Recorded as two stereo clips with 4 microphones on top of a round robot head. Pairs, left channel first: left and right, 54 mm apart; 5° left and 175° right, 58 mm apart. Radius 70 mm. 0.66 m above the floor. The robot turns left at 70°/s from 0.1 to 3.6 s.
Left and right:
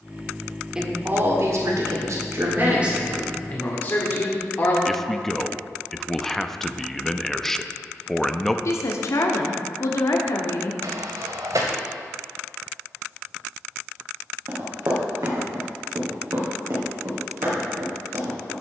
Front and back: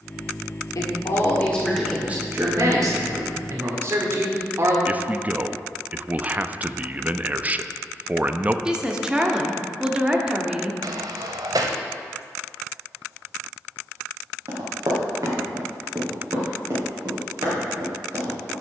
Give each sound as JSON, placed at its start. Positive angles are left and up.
{"t": 0.8, "sound": "a man speaking", "azimuth_deg": -15, "distance_m": 2.0}
{"t": 4.8, "sound": "a man speaking", "azimuth_deg": 165, "distance_m": 0.6}
{"t": 8.7, "sound": "a woman speaking", "azimuth_deg": 110, "distance_m": 1.4}
{"t": 10.8, "sound": "a sliding door", "azimuth_deg": -140, "distance_m": 0.7}
{"t": 14.5, "sound": "running footsteps", "azimuth_deg": -135, "distance_m": 4.0}